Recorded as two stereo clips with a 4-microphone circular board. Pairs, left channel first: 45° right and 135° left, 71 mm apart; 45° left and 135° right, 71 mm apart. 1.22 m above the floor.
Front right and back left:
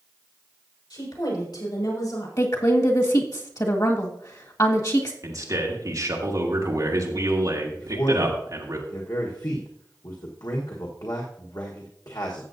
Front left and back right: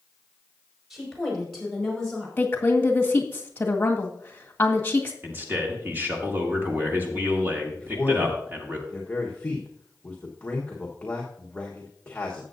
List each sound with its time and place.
0.9 s a woman speaking: 45° right, 5 m; by 2.3 s 40° right, 5.5 m
2.4 s a woman speaking: 15° right, 1.9 m
5.2 s a man speaking: 165° left, 2.5 m
7.8 s a man speaking: 25° right, 1.3 m